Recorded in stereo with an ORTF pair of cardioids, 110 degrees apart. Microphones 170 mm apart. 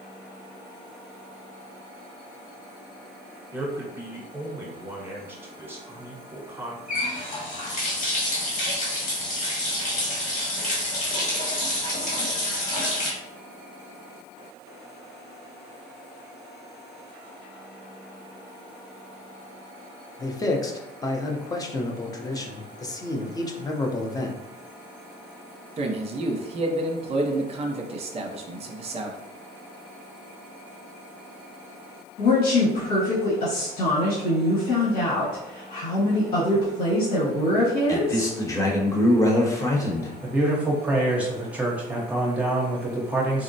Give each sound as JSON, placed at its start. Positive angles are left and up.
{"t": 3.5, "sound": "a man speaking", "azimuth_deg": -15, "distance_m": 1.1}
{"t": 6.9, "sound": "a running tap", "azimuth_deg": 55, "distance_m": 1.3}
{"t": 20.2, "sound": "a man speaking", "azimuth_deg": 20, "distance_m": 0.6}
{"t": 25.8, "sound": "a man speaking", "azimuth_deg": -35, "distance_m": 0.7}
{"t": 32.2, "sound": "a woman speaking", "azimuth_deg": 70, "distance_m": 1.6}
{"t": 37.9, "sound": "a man speaking", "azimuth_deg": 20, "distance_m": 1.0}
{"t": 40.2, "sound": "a man speaking", "azimuth_deg": -10, "distance_m": 0.8}